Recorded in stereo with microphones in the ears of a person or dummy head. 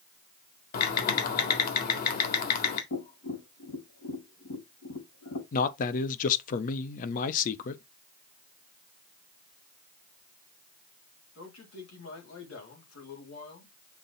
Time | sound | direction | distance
0.7 | typing on a keyboard | 50° left (ahead or behind) | 1.6 m
2.9 | tapping | 70° left (ahead or behind) | 4 m
5.5 | a man speaking | 45° left (ahead or behind) | 0.9 m
11.3 | a man speaking | 70° left (ahead or behind) | 3.5 m